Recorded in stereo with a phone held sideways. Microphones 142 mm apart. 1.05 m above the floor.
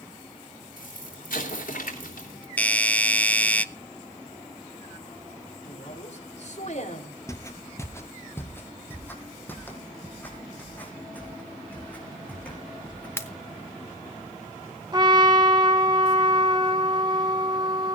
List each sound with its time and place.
0.8 s an explosion: 85° left, 3 m
2.6 s a doorbell: 10° left (ahead or behind), 0.5 m
5.6 s a woman speaking: 55° left (ahead or behind), 3.5 m
7.3 s footsteps: 20° left (ahead or behind), 1.5 m; by 13.1 s 10° left (ahead or behind), 5.5 m
13.2 s a pop: 15° left (ahead or behind), 1.6 m
14.9 s a trumpet: 30° right (ahead or behind), 2 m